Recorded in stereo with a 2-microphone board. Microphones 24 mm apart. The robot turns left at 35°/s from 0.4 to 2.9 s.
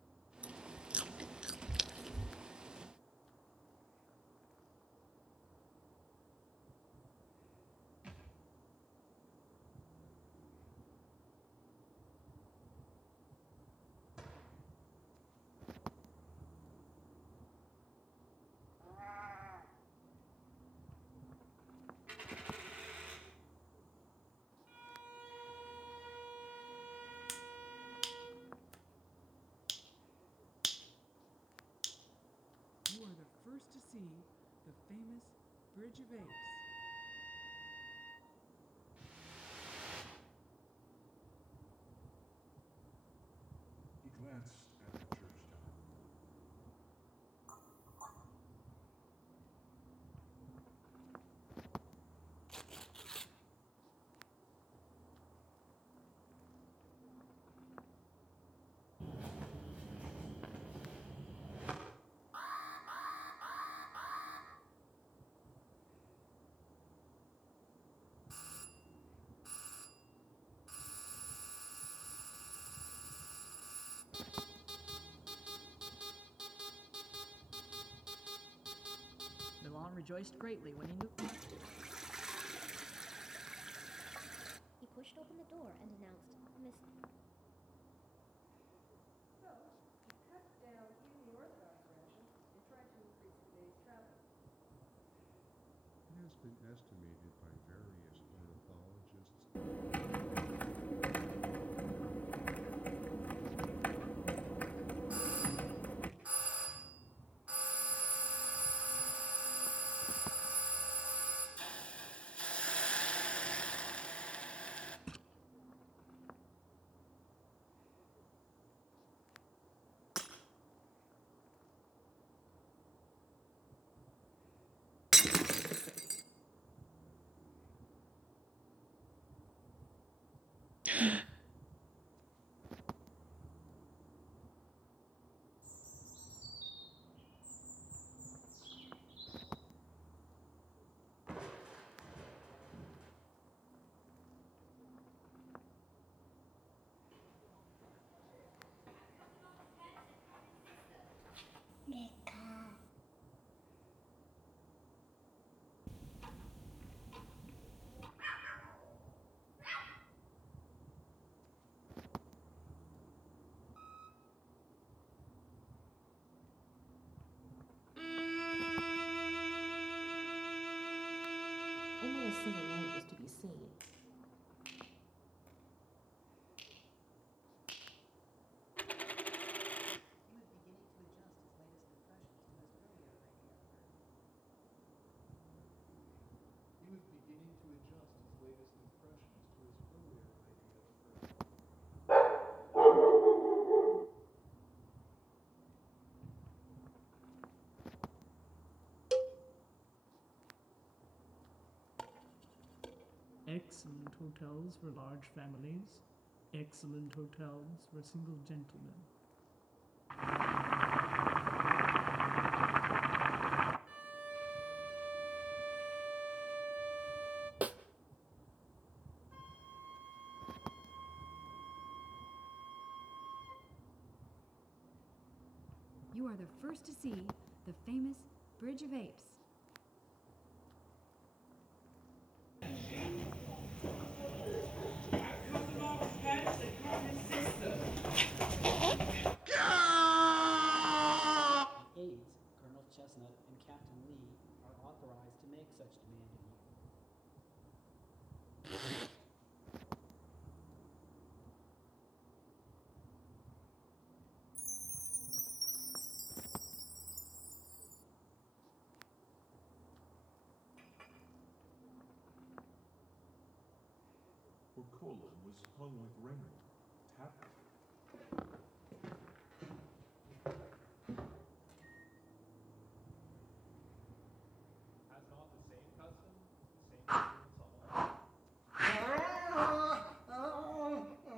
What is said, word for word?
You are the first to see the famous Bridge of Apes. He glanced at the church tower. Milan rejoiced greatly when he knew... He pushed open the door and announced, Miss... So, you cut down in the Orthodox direction and tried to increase the day's travel. It has been estimated by various ornithologists... Only a single light was to be seen. He was beginning to adjust his latest impressions to his earlier ideas for... Excellent hotels for large families. Excellent hotels for single gentlemen. You are the first to see the famous Bridge of Apes. Aides, Colonel Chestnut and Captain Lee, are authorized to make such demand of you. Porcola was hung with raiment, tapestry. Has not the same custom, the same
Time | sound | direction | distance
0.4 | chewing | 60° right (ahead or behind) | 0.8 m
8.0 | a thud | 55° right (ahead or behind) | 9 m
14.2 | a gunshot | 25° right (ahead or behind) | 8 m
18.8 | a cat meowing | 55° right (ahead or behind) | 3 m
22.1 | a dropped coin | 80° right | 9.5 m
24.7 | a violin | 65° right (ahead or behind) | 9 m
27.3 | a finger snap | 15° right (ahead or behind) | 1.1 m
32.9 | a woman speaking | 5° right (ahead or behind) | 1.7 m
36.2 | a trumpet | 65° left (ahead or behind) | 1.9 m
39.0 | a whoosh | 65° right (ahead or behind) | 10 m
44.0 | a man speaking | 30° right (ahead or behind) | 9 m
47.5 | knocking | 75° right (ahead or behind) | 3.5 m
52.5 | tearing paper | 15° left (ahead or behind) | 0.9 m
59.0 | a bird | 55° right (ahead or behind) | 8 m
62.3 | an alarm | 70° right (ahead or behind) | 5 m
68.3 | a doorbell | centre (ahead or behind) | 1.8 m
74.1 | an alarm | 25° right (ahead or behind) | 7 m
79.6 | a man speaking | 25° left (ahead or behind) | 1.1 m
81.2 | a toilet flushing | 20° right (ahead or behind) | 0.6 m
84.8 | a woman speaking | 25° right (ahead or behind) | 2.5 m
89.4 | a woman speaking | 65° right (ahead or behind) | 9 m
96.1 | a man speaking | 30° right (ahead or behind) | 1.7 m
99.5 | typing on a keyboard | 80° left | 1.9 m
105.1 | a doorbell | 55° right (ahead or behind) | 8.5 m
111.6 | a hiss | 45° left (ahead or behind) | 1.9 m
115.1 | a splash | 15° left (ahead or behind) | 0.7 m
120.2 | breaking glass | 25° right (ahead or behind) | 4 m
125.1 | breaking glass | 15° right (ahead or behind) | 1.2 m
130.8 | a gasp | 65° right (ahead or behind) | 0.6 m
135.6 | a bird | 80° right | 8 m
141.3 | crushing | 35° right (ahead or behind) | 5.5 m
147.1 | a zipper | 55° right (ahead or behind) | 6 m
151.7 | a child speaking | 5° left (ahead or behind) | 2.5 m
155.9 | ticking | 10° right (ahead or behind) | 4 m
158.2 | an explosion | 65° right (ahead or behind) | 4.5 m
163.8 | a squeak | 35° right (ahead or behind) | 2.5 m
168.0 | a violin | 10° left (ahead or behind) | 1.1 m
172.0 | a woman speaking | 20° right (ahead or behind) | 5 m
173.8 | a finger snap | 75° right (ahead or behind) | 6.5 m
178.8 | a dropped coin | 75° left (ahead or behind) | 0.6 m
180.3 | a man speaking | 15° right (ahead or behind) | 7.5 m
186.8 | a man speaking | 65° right (ahead or behind) | 6 m
192.1 | a dog barking | 65° left (ahead or behind) | 1.6 m
196.2 | a cupboard door | 35° right (ahead or behind) | 4 m
199.1 | a cowbell | 20° right (ahead or behind) | 0.6 m
202.0 | dishes clattering | 15° left (ahead or behind) | 2.5 m
203.5 | a woman speaking | centre (ahead or behind) | 1.3 m
210.1 | boiling | centre (ahead or behind) | 0.7 m
213.9 | a violin | 45° right (ahead or behind) | 1.5 m
217.6 | a snare drum | 75° right (ahead or behind) | 0.9 m
219.3 | a flute | 70° right (ahead or behind) | 5.5 m
226.1 | a woman speaking | 15° right (ahead or behind) | 1.1 m
232.6 | a zipper | 45° left (ahead or behind) | 0.8 m
239.5 | a scream | 40° right (ahead or behind) | 1.9 m
241.8 | a man speaking | 15° right (ahead or behind) | 5.5 m
248.6 | a zipper | 5° left (ahead or behind) | 0.8 m
254.6 | a chime | 5° left (ahead or behind) | 0.7 m
260.8 | a clink | 25° right (ahead or behind) | 8.5 m
264.8 | a man speaking | 20° right (ahead or behind) | 4.5 m
267.4 | footsteps | 10° right (ahead or behind) | 5.5 m
271.6 | a microwave | 40° right (ahead or behind) | 7 m
275.1 | a man speaking | 75° right (ahead or behind) | 8 m
277.1 | a whoosh | 5° right (ahead or behind) | 0.5 m
278.9 | crying | 25° right (ahead or behind) | 8.5 m